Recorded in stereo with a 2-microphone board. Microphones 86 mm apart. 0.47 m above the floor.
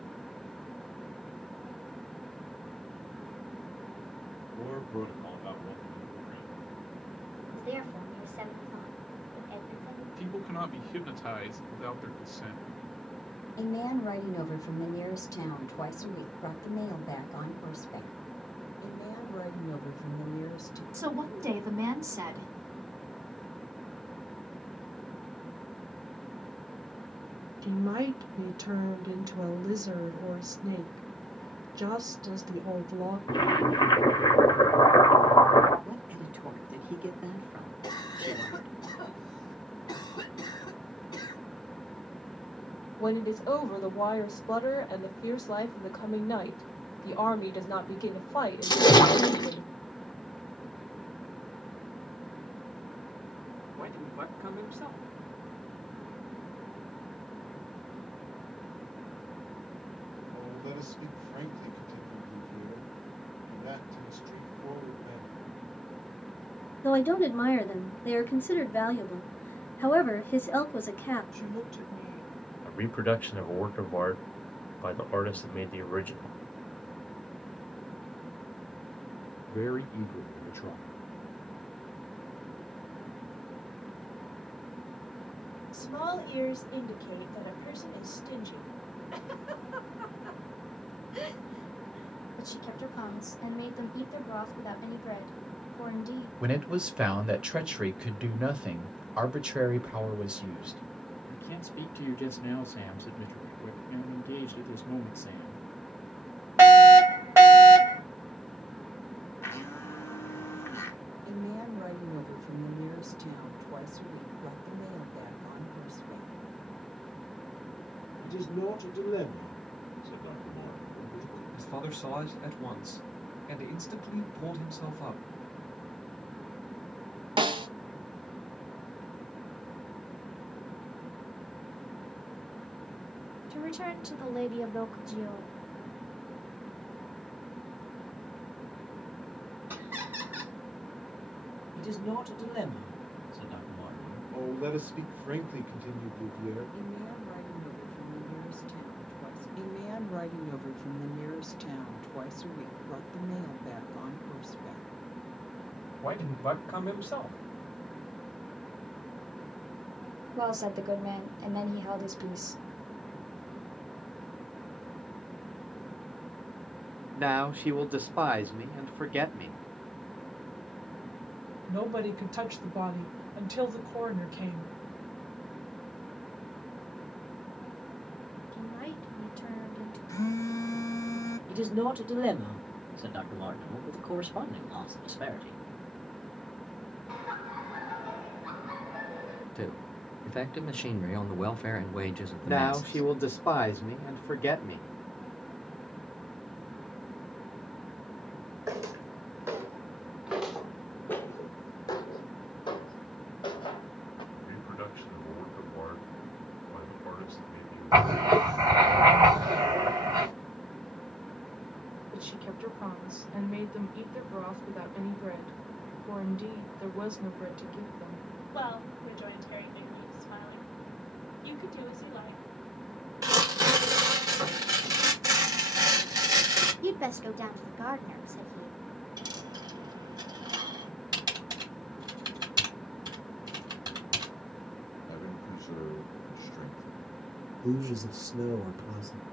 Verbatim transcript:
Or protocol about what the program is. Therefore, we are seventy-five. People cannot be hypnotized without their consent. A man riding over from the nearest town twice a week brought the mail back on horseback. A man riding over from the nearest town. So one day the man said, he might be turned into a lizard or a snake, just as the old law. What editor did he get that from? She wondered. When it is over, the wires sputter and the fierce life of the coming night. The army does not begin to fight until evening. Why didn't Buck come himself? Oh, let us speak frankly, continued Louvieres, and that to the straightforward men. Though I don't admire them, they are considered valuable. However, his elk was a cap. She looked at me. A reproduction of a work of art by the artist that made the original. Very eagerly I tried. Small ears indicate that a person is stingy. But she kept her promise and made them eat their broth without any bread. For indeed, when it was found that treachery could do nothing, arbitrary power was used. I can't speak to you just now, Sam, said Mister Pickwick. I am engaged at this moment, Sam. A man riding over from the nearest town twice a week brought the mail back on horseback. It is not a dilemma, said Doctor Marlowe with a cool. His father saw it at once, and instantly pulled himself up. To return to the Lady of Roccoggio. It is not a dilemma, said Doctor Marlowe. Oh, let us speak frankly, continued Louvieres. A man riding over from the nearest town twice. A man riding over from the nearest town twice a week brought the mail back on horseback. Why didn't Buck come himself? Well, said the good man, and then he held his peace. Now she will despise me and forget me. Nobody could touch the body until the coroner came. He might be turned into... It is not a dilemma, said Doctor Marlowe with a corresponding loss of asperity. Two. Effective machinery on the welfare and wages of the now masses. Now she will despise me and forget me. Of a work of art by the artist that made the original. But she kept her promise and made them eat their broth without any bread, for indeed there was no bread to give them. Well, rejoined Harry Bingley, smiling, you can do as you like. You'd best go down to the gardener, said he. Heaven preserve and strengthen. Bouges of snow are pleasant.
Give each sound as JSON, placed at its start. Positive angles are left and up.
{"t": 4.6, "sound": "a man speaking", "side_deg": 5, "distance_m": 1.2}
{"t": 7.5, "sound": "a woman speaking", "side_deg": -25, "distance_m": 1.7}
{"t": 10.2, "sound": "a man speaking", "side_deg": 0, "distance_m": 0.8}
{"t": 13.6, "sound": "a woman speaking", "side_deg": 40, "distance_m": 1.7}
{"t": 18.8, "sound": "a woman speaking", "side_deg": 45, "distance_m": 1.1}
{"t": 20.9, "sound": "a woman speaking", "side_deg": -35, "distance_m": 1.8}
{"t": 27.6, "sound": "a woman speaking", "side_deg": -50, "distance_m": 1.2}
{"t": 33.3, "sound": "boiling", "side_deg": 60, "distance_m": 1.6}
{"t": 35.9, "sound": "a man speaking", "side_deg": -20, "distance_m": 0.9}
{"t": 37.8, "sound": "a cough", "side_deg": 55, "distance_m": 1.8}
{"t": 43.0, "sound": "a woman speaking", "side_deg": 45, "distance_m": 2.0}
{"t": 48.6, "sound": "a splash", "side_deg": 55, "distance_m": 1.0}
{"t": 53.8, "sound": "a man speaking", "side_deg": -30, "distance_m": 1.3}
{"t": 60.3, "sound": "a man speaking", "side_deg": -45, "distance_m": 1.9}
{"t": 66.8, "sound": "a woman speaking", "side_deg": 25, "distance_m": 0.9}
{"t": 71.3, "sound": "a woman speaking", "side_deg": 0, "distance_m": 1.3}
{"t": 72.7, "sound": "a man speaking", "side_deg": 15, "distance_m": 1.0}
{"t": 79.5, "sound": "a man speaking", "side_deg": 30, "distance_m": 0.8}
{"t": 85.7, "sound": "a woman speaking", "side_deg": 45, "distance_m": 1.6}
{"t": 89.1, "sound": "a giggle", "side_deg": -5, "distance_m": 1.1}
{"t": 92.4, "sound": "a woman speaking", "side_deg": 45, "distance_m": 1.6}
{"t": 96.4, "sound": "a man speaking", "side_deg": -10, "distance_m": 1.3}
{"t": 101.3, "sound": "a man speaking", "side_deg": 25, "distance_m": 0.9}
{"t": 106.6, "sound": "a fire alarm", "side_deg": -30, "distance_m": 2.5}
{"t": 109.4, "sound": "a blender", "side_deg": 25, "distance_m": 1.0}
{"t": 111.2, "sound": "a woman speaking", "side_deg": -45, "distance_m": 2.0}
{"t": 118.2, "sound": "a man speaking", "side_deg": 35, "distance_m": 1.8}
{"t": 121.5, "sound": "a man speaking", "side_deg": 5, "distance_m": 2.0}
{"t": 127.4, "sound": "a snare drum", "side_deg": -75, "distance_m": 0.7}
{"t": 133.5, "sound": "a woman speaking", "side_deg": -10, "distance_m": 1.0}
{"t": 139.7, "sound": "laughter", "side_deg": -25, "distance_m": 1.4}
{"t": 141.8, "sound": "a man speaking", "side_deg": 0, "distance_m": 1.7}
{"t": 144.3, "sound": "a man speaking", "side_deg": -20, "distance_m": 0.8}
{"t": 146.7, "sound": "a woman speaking", "side_deg": 15, "distance_m": 1.6}
{"t": 149.6, "sound": "a woman speaking", "side_deg": 5, "distance_m": 0.7}
{"t": 156.0, "sound": "a man speaking", "side_deg": 25, "distance_m": 2.0}
{"t": 160.4, "sound": "a woman speaking", "side_deg": -50, "distance_m": 1.2}
{"t": 167.2, "sound": "a man speaking", "side_deg": -20, "distance_m": 0.7}
{"t": 171.7, "sound": "a woman speaking", "side_deg": -40, "distance_m": 1.7}
{"t": 178.5, "sound": "a woman speaking", "side_deg": 15, "distance_m": 1.4}
{"t": 180.1, "sound": "a phone buzzing", "side_deg": 40, "distance_m": 0.6}
{"t": 181.5, "sound": "a man speaking", "side_deg": -20, "distance_m": 1.1}
{"t": 187.1, "sound": "laughter", "side_deg": -5, "distance_m": 1.6}
{"t": 189.6, "sound": "a man speaking", "side_deg": 10, "distance_m": 0.7}
{"t": 192.4, "sound": "a man speaking", "side_deg": 25, "distance_m": 0.9}
{"t": 198.7, "sound": "footsteps", "side_deg": -40, "distance_m": 1.4}
{"t": 204.3, "sound": "a man speaking", "side_deg": 20, "distance_m": 2.0}
{"t": 207.9, "sound": "writing", "side_deg": -50, "distance_m": 2.0}
{"t": 212.1, "sound": "a woman speaking", "side_deg": -15, "distance_m": 1.4}
{"t": 218.5, "sound": "a woman speaking", "side_deg": 50, "distance_m": 2.0}
{"t": 223.2, "sound": "tearing paper", "side_deg": -45, "distance_m": 1.3}
{"t": 226.8, "sound": "a woman speaking", "side_deg": -30, "distance_m": 0.8}
{"t": 229.2, "sound": "a dropped coin", "side_deg": -55, "distance_m": 0.8}
{"t": 231.1, "sound": "typing on a keyboard", "side_deg": -55, "distance_m": 1.9}
{"t": 235.1, "sound": "a man speaking", "side_deg": 45, "distance_m": 1.2}
{"t": 237.6, "sound": "a man speaking", "side_deg": -40, "distance_m": 1.5}